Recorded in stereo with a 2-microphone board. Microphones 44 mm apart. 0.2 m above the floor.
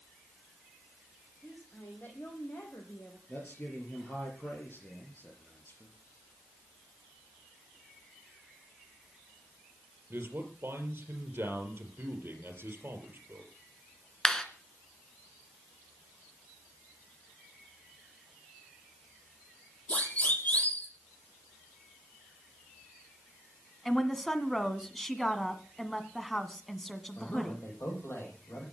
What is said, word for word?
His claim that you'll never be able to. That's giving him high praise then, said Ransford. Is what binds him down to building as his fathers built. And when the sun rose, she got up and left the house in search of the uh-huh, hoodie. They both lay right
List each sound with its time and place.
1.4 s a woman speaking: 45° left (ahead or behind), 7.5 m; by 3.2 s 50° left (ahead or behind), 7 m
3.3 s a man speaking: 45° left (ahead or behind), 4 m
10.1 s a man speaking: 55° right (ahead or behind), 4 m
14.2 s a clap: 15° left (ahead or behind), 1.8 m
19.9 s a siren: 30° left (ahead or behind), 6.5 m
23.9 s a woman speaking: 10° left (ahead or behind), 1.7 m
27.1 s a man speaking: 55° left (ahead or behind), 8.5 m